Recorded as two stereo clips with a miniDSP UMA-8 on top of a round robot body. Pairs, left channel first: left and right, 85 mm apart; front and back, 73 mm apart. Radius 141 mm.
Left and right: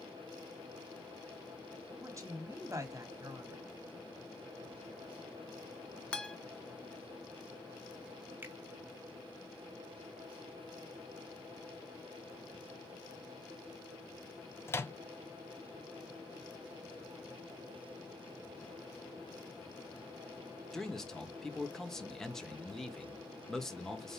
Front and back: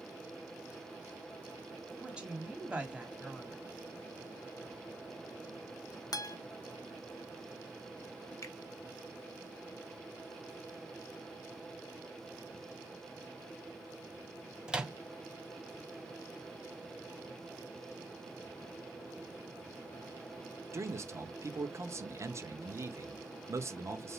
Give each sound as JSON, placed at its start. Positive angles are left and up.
{"t": 2.0, "sound": "a woman speaking", "azimuth_deg": -110, "distance_m": 1.7}
{"t": 6.1, "sound": "a guitar", "azimuth_deg": 15, "distance_m": 0.7}
{"t": 8.4, "sound": "a finger snap", "azimuth_deg": -30, "distance_m": 0.9}
{"t": 14.7, "sound": "a microwave", "azimuth_deg": 110, "distance_m": 0.7}
{"t": 20.7, "sound": "a man speaking", "azimuth_deg": 175, "distance_m": 1.0}